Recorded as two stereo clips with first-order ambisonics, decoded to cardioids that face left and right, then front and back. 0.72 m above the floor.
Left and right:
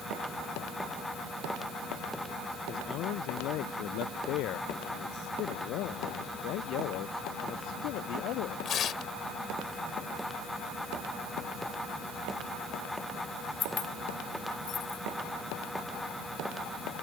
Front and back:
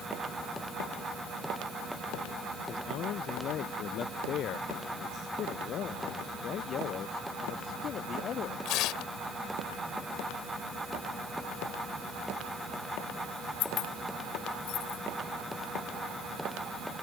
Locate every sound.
2.7 s a man speaking: 50° left; by 8.6 s 55° left
8.7 s tearing paper: 35° left
13.6 s keys jangling: 25° left